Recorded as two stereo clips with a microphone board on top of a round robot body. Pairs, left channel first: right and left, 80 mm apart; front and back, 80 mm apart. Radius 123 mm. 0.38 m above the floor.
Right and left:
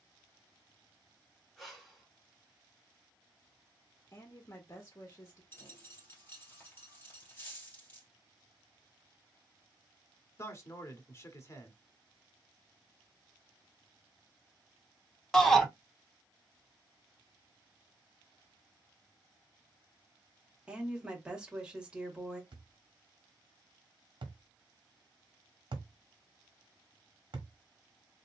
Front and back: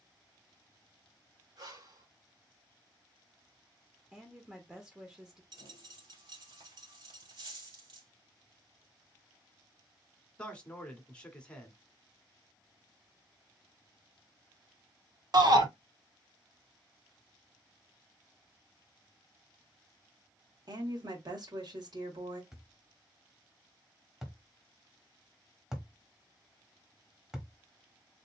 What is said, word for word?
And you've my best wishes to... Thar snorted and shook his head. Ah! And you've my best wishes, dear boy.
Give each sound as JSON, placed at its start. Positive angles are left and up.
{"t": 1.6, "sound": "breathing", "azimuth_deg": 180, "distance_m": 1.9}
{"t": 4.1, "sound": "a woman speaking", "azimuth_deg": -115, "distance_m": 1.3}
{"t": 5.5, "sound": "a dropped coin", "azimuth_deg": -155, "distance_m": 2.0}
{"t": 10.4, "sound": "a man speaking", "azimuth_deg": -70, "distance_m": 1.6}
{"t": 15.3, "sound": "a shout", "azimuth_deg": -170, "distance_m": 1.5}
{"t": 20.7, "sound": "a woman speaking", "azimuth_deg": 170, "distance_m": 1.9}
{"t": 22.5, "sound": "a thud", "azimuth_deg": 95, "distance_m": 1.3}